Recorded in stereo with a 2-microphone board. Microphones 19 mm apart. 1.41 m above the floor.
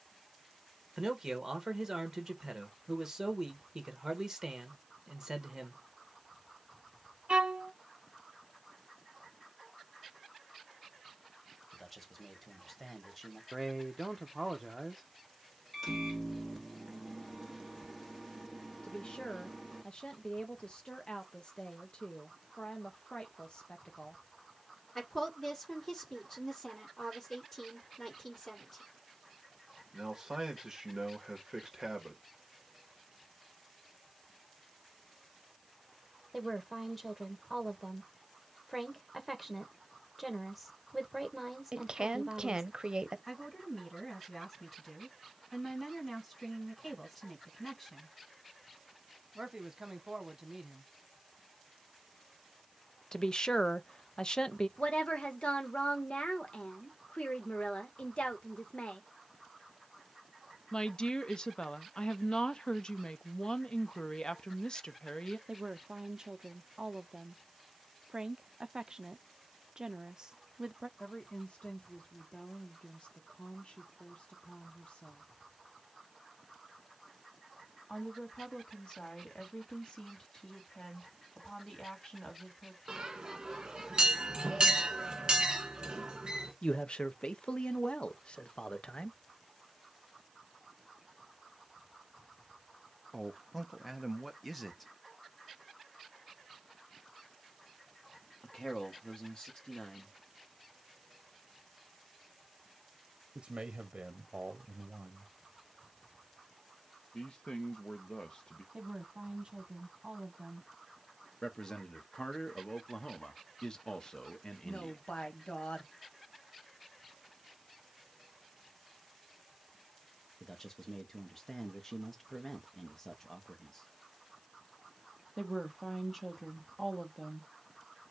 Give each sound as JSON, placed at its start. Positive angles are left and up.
{"t": 1.0, "sound": "a man speaking", "side_deg": -25, "distance_m": 1.3}
{"t": 7.3, "sound": "a violin", "side_deg": -60, "distance_m": 0.8}
{"t": 11.7, "sound": "a man speaking", "side_deg": 10, "distance_m": 1.9}
{"t": 13.5, "sound": "a man speaking", "side_deg": 5, "distance_m": 0.8}
{"t": 15.7, "sound": "a microwave", "side_deg": 5, "distance_m": 1.5}
{"t": 18.8, "sound": "a woman speaking", "side_deg": 50, "distance_m": 0.7}
{"t": 24.9, "sound": "a woman speaking", "side_deg": 30, "distance_m": 2.0}
{"t": 29.9, "sound": "a man speaking", "side_deg": -25, "distance_m": 1.4}
{"t": 36.3, "sound": "a woman speaking", "side_deg": 5, "distance_m": 1.2}
{"t": 41.7, "sound": "a woman speaking", "side_deg": -45, "distance_m": 0.7}
{"t": 43.3, "sound": "a woman speaking", "side_deg": 5, "distance_m": 2.0}
{"t": 49.4, "sound": "a man speaking", "side_deg": -25, "distance_m": 1.0}
{"t": 53.1, "sound": "a woman speaking", "side_deg": 40, "distance_m": 0.6}
{"t": 54.8, "sound": "a woman speaking", "side_deg": 80, "distance_m": 1.1}
{"t": 60.7, "sound": "a woman speaking", "side_deg": 45, "distance_m": 0.6}
{"t": 65.5, "sound": "a woman speaking", "side_deg": -35, "distance_m": 0.5}
{"t": 71.0, "sound": "a woman speaking", "side_deg": 70, "distance_m": 1.0}
{"t": 77.9, "sound": "a woman speaking", "side_deg": 45, "distance_m": 2.5}
{"t": 82.9, "sound": "a bell", "side_deg": -45, "distance_m": 1.5}
{"t": 86.6, "sound": "a man speaking", "side_deg": 65, "distance_m": 0.6}
{"t": 93.1, "sound": "a man speaking", "side_deg": 10, "distance_m": 0.7}
{"t": 98.4, "sound": "a man speaking", "side_deg": 40, "distance_m": 1.2}
{"t": 103.3, "sound": "a man speaking", "side_deg": -90, "distance_m": 0.6}
{"t": 107.1, "sound": "a man speaking", "side_deg": 50, "distance_m": 0.7}
{"t": 108.7, "sound": "a woman speaking", "side_deg": -50, "distance_m": 1.1}
{"t": 111.4, "sound": "a man speaking", "side_deg": 35, "distance_m": 0.9}
{"t": 114.6, "sound": "a woman speaking", "side_deg": 75, "distance_m": 1.2}
{"t": 120.4, "sound": "a man speaking", "side_deg": 15, "distance_m": 0.8}
{"t": 125.4, "sound": "a woman speaking", "side_deg": 5, "distance_m": 1.3}